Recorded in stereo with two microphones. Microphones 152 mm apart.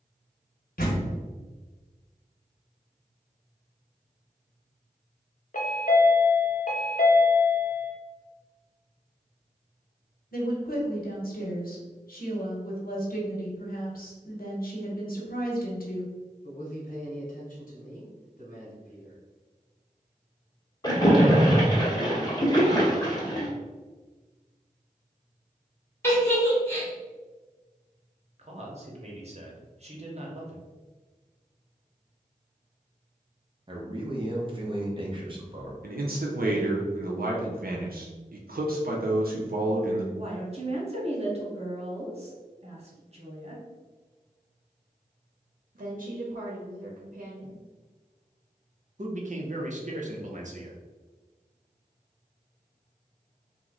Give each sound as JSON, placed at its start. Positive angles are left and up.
{"t": 0.8, "sound": "a door slam", "side_deg": 80, "distance_m": 0.9}
{"t": 5.5, "sound": "a chime", "side_deg": 65, "distance_m": 0.7}
{"t": 10.3, "sound": "a woman speaking", "side_deg": 80, "distance_m": 0.9}
{"t": 16.4, "sound": "a man speaking", "side_deg": 65, "distance_m": 1.0}
{"t": 20.8, "sound": "a splash", "side_deg": 25, "distance_m": 1.0}
{"t": 26.0, "sound": "a giggle", "side_deg": 15, "distance_m": 1.0}
{"t": 28.4, "sound": "a man speaking", "side_deg": -45, "distance_m": 0.8}
{"t": 33.7, "sound": "a man speaking", "side_deg": -35, "distance_m": 0.8}
{"t": 35.8, "sound": "a man speaking", "side_deg": -85, "distance_m": 0.5}
{"t": 40.1, "sound": "a woman speaking", "side_deg": -45, "distance_m": 1.0}
{"t": 45.8, "sound": "a woman speaking", "side_deg": -70, "distance_m": 0.7}
{"t": 49.0, "sound": "a man speaking", "side_deg": -55, "distance_m": 0.6}